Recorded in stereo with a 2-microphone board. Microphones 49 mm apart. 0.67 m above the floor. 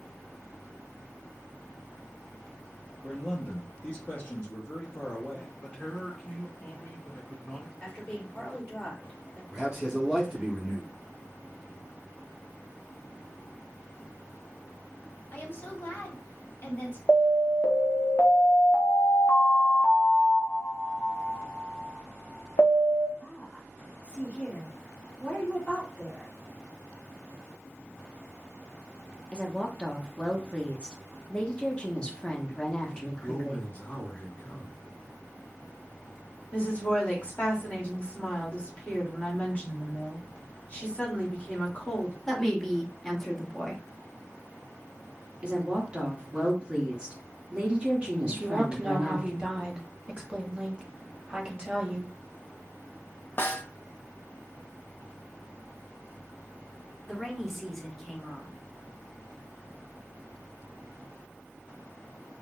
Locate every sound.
3.0 s a man speaking: 35° left (ahead or behind), 0.9 m
5.6 s a man speaking: 15° left (ahead or behind), 1.8 m
7.8 s a woman speaking: 15° left (ahead or behind), 2 m
9.5 s a man speaking: 15° right (ahead or behind), 2 m
15.3 s a woman speaking: 40° left (ahead or behind), 1.7 m
17.1 s an alarm: 35° left (ahead or behind), 0.8 m
23.2 s a woman speaking: 30° left (ahead or behind), 2.5 m
29.3 s a woman speaking: 20° left (ahead or behind), 0.8 m
33.2 s a man speaking: 30° left (ahead or behind), 1.8 m
36.5 s a woman speaking: 30° left (ahead or behind), 1.6 m
42.3 s a woman speaking: 5° left (ahead or behind), 1.1 m
45.4 s a woman speaking: 20° right (ahead or behind), 1.3 m
48.3 s a woman speaking: 20° right (ahead or behind), 1.0 m
53.4 s a snare drum: 45° left (ahead or behind), 0.6 m
57.1 s a woman speaking: 5° left (ahead or behind), 1.2 m